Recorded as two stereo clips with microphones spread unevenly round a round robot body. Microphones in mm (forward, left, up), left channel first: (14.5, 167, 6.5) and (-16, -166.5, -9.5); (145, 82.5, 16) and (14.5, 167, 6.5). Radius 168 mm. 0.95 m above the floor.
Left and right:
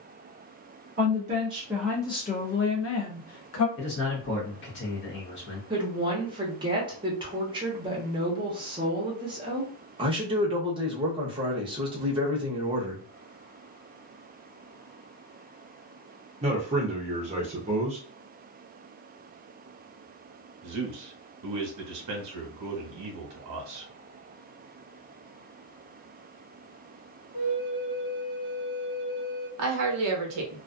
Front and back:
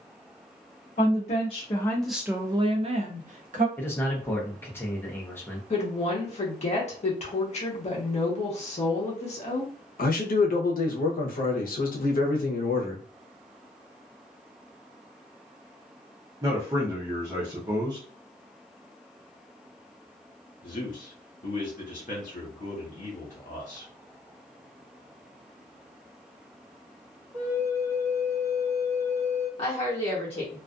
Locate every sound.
1.0 s a woman speaking: 45° right, 0.8 m; by 3.7 s 125° left, 1.1 m
3.8 s a man speaking: 40° left, 0.8 m
5.7 s a woman speaking: 30° right, 0.9 m
10.0 s a man speaking: 25° right, 0.8 m
16.4 s a man speaking: 155° right, 0.5 m
20.6 s a man speaking: 70° right, 1.1 m
27.3 s a flute: 85° left, 1.5 m
29.6 s a woman speaking: 85° right, 0.8 m